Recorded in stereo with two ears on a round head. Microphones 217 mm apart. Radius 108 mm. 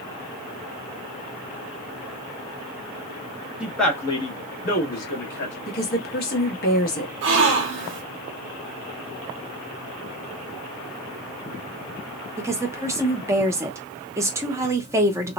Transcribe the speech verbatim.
Keep back, lady. No one is going to catch it. Because the person who bears it. Because the person who bears it is too highly favored by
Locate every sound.
3.6 s a man speaking: 5° right (ahead or behind), 0.7 m; by 5.5 s 50° left (ahead or behind), 1.1 m
5.7 s a woman speaking: 40° left (ahead or behind), 0.8 m
7.2 s a gasp: 50° right (ahead or behind), 0.7 m
12.4 s a woman speaking: 10° right (ahead or behind), 0.7 m